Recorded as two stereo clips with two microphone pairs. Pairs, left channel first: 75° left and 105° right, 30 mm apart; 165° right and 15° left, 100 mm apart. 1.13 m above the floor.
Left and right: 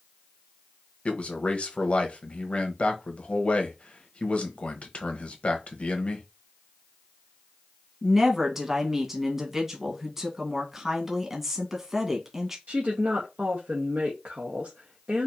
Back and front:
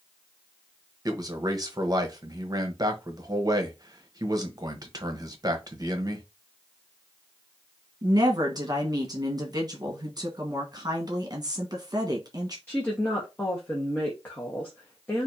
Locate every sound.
1.1 s a man speaking: 55° left, 0.9 m
8.0 s a woman speaking: 30° right, 1.1 m
12.7 s a woman speaking: 95° right, 1.0 m